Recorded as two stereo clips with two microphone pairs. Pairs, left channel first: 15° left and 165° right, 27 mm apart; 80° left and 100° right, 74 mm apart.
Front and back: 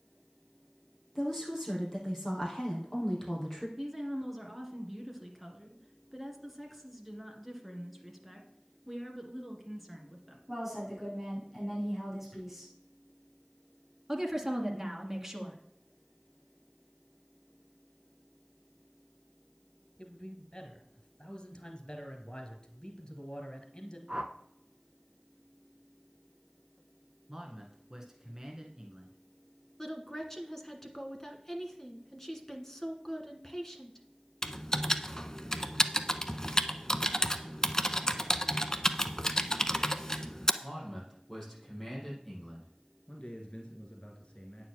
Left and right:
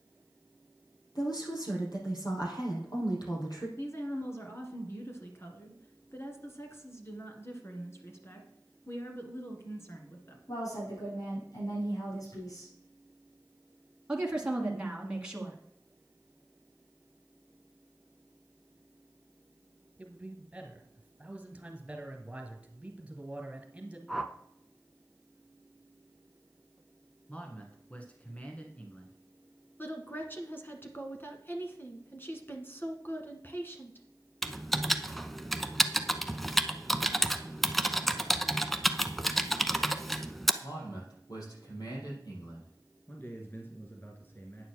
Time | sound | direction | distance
1.1 | a woman speaking | 85° left | 4 m
3.8 | a woman speaking | 105° left | 1.9 m
10.5 | a woman speaking | 110° left | 7 m
14.1 | a woman speaking | 150° right | 1.4 m
20.0 | a man speaking | 30° right | 1.7 m
24.1 | a whoosh | 165° left | 0.8 m
27.3 | a man speaking | 135° left | 1.3 m
29.8 | a woman speaking | 75° left | 1.4 m
34.4 | typing on a keyboard | straight ahead | 0.6 m
40.6 | a man speaking | 90° left | 5 m
43.1 | a man speaking | 30° left | 1.6 m